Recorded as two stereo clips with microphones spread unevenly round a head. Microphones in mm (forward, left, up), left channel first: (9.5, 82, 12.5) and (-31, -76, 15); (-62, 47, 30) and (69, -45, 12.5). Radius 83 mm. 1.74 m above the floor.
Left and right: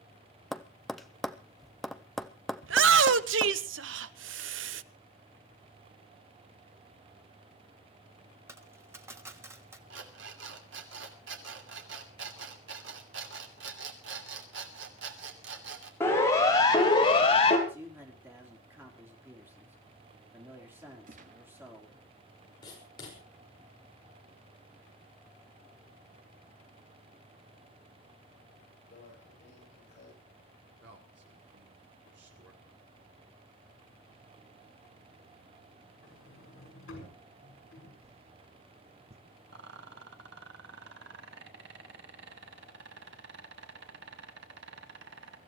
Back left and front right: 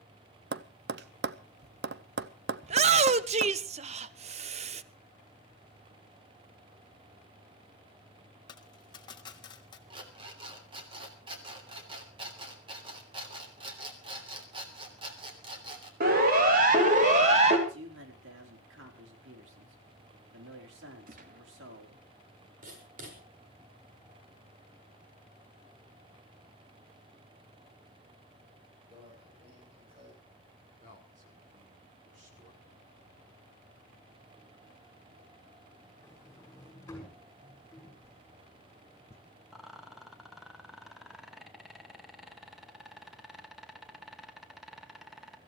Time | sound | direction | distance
0.5 | tapping | 15° right | 0.7 m
2.6 | a shout | 90° right | 0.9 m
8.5 | a dropped coin | 170° right | 1.3 m
9.9 | an alarm clock | 95° right | 3 m
16.0 | a siren | straight ahead | 3.5 m
17.7 | a man speaking | 25° right | 4 m
21.1 | a gunshot | 70° right | 1.6 m
22.6 | writing | 10° left | 5.5 m
28.9 | a microwave | 25° left | 10 m
30.8 | a man speaking | 80° right | 5 m
36.0 | a sliding door | 70° left | 6.5 m
38.0 | a whoosh | 145° right | 1.2 m
39.5 | a rattle | 125° right | 1.9 m